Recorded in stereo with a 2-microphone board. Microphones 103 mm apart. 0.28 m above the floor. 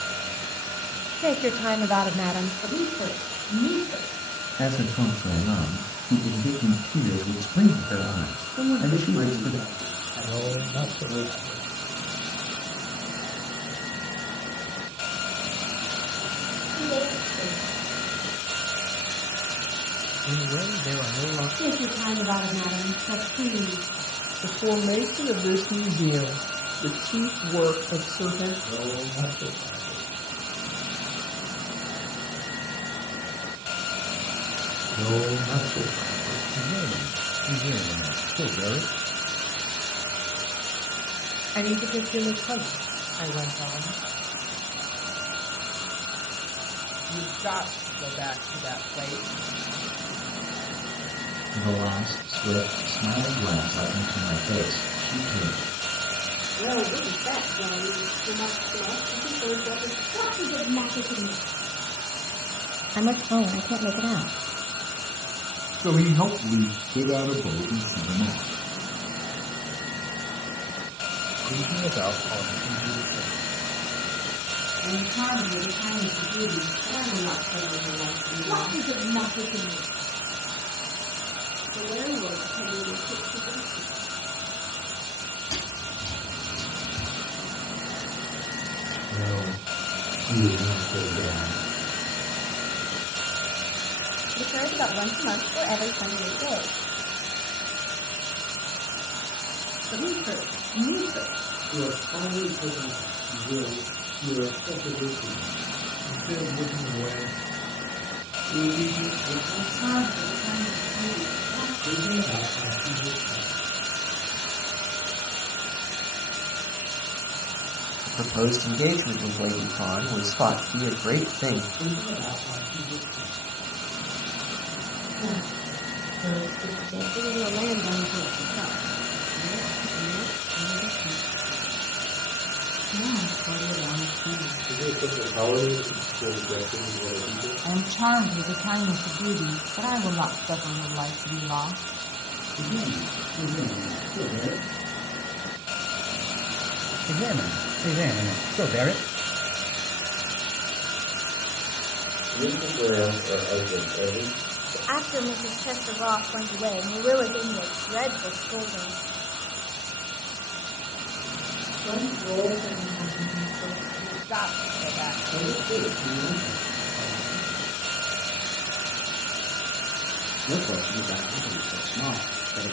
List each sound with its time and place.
1.2 s a woman speaking: 15° right (ahead or behind), 1.2 m
2.6 s a woman speaking: 50° left (ahead or behind), 2.5 m
4.6 s a man speaking: 35° left (ahead or behind), 1.7 m
8.6 s a man speaking: 40° right (ahead or behind), 3 m
10.2 s a man speaking: 10° left (ahead or behind), 1.1 m
16.7 s a woman speaking: 50° left (ahead or behind), 9 m
20.3 s a man speaking: 20° right (ahead or behind), 1.0 m
21.6 s a woman speaking: 30° right (ahead or behind), 3 m
24.4 s a woman speaking: 40° left (ahead or behind), 1.2 m
28.6 s a man speaking: 40° left (ahead or behind), 7.5 m
35.0 s a man speaking: 10° right (ahead or behind), 3.5 m
36.5 s a man speaking: 20° right (ahead or behind), 1.1 m
41.5 s a woman speaking: 20° left (ahead or behind), 1.5 m
47.1 s a woman speaking: 10° left (ahead or behind), 1.2 m
51.5 s a man speaking: 60° right (ahead or behind), 4 m
56.6 s a woman speaking: 25° left (ahead or behind), 5.5 m
60.1 s a woman speaking: 60° left (ahead or behind), 4.5 m
63.0 s a woman speaking: 20° right (ahead or behind), 0.9 m
65.8 s a man speaking: 25° right (ahead or behind), 2.5 m
71.4 s a man speaking: 15° left (ahead or behind), 1.4 m
74.8 s a woman speaking: 15° right (ahead or behind), 9 m
78.5 s a woman speaking: 55° right (ahead or behind), 3.5 m
81.8 s a woman speaking: 30° right (ahead or behind), 3.5 m
85.5 s a camera shutter: 40° left (ahead or behind), 9.5 m
89.1 s a man speaking: 55° left (ahead or behind), 4.5 m
94.4 s a woman speaking: 45° left (ahead or behind), 1.7 m
99.9 s a woman speaking: 25° left (ahead or behind), 3.5 m
101.7 s a man speaking: 10° left (ahead or behind), 4.5 m
106.1 s a man speaking: 15° left (ahead or behind), 5.5 m
109.5 s a woman speaking: 45° right (ahead or behind), 8 m
111.8 s a man speaking: 15° left (ahead or behind), 3.5 m
118.1 s a man speaking: 35° right (ahead or behind), 1.5 m
121.7 s a man speaking: 25° left (ahead or behind), 5.5 m
125.2 s a woman speaking: 40° right (ahead or behind), 7 m
127.1 s a woman speaking: 15° right (ahead or behind), 2 m
132.9 s a woman speaking: 50° left (ahead or behind), 3 m
134.7 s a man speaking: 45° right (ahead or behind), 5 m
137.6 s a woman speaking: 45° right (ahead or behind), 1.6 m
142.6 s a man speaking: 30° left (ahead or behind), 9.5 m
147.1 s a man speaking: 15° right (ahead or behind), 1.1 m
152.3 s a man speaking: 65° right (ahead or behind), 7.5 m
154.9 s a woman speaking: centre (ahead or behind), 1.2 m
161.8 s a woman speaking: 25° left (ahead or behind), 5.5 m
164.0 s a woman speaking: 30° left (ahead or behind), 1.2 m
165.3 s a man speaking: 75° right (ahead or behind), 5 m
170.5 s a man speaking: 50° left (ahead or behind), 3.5 m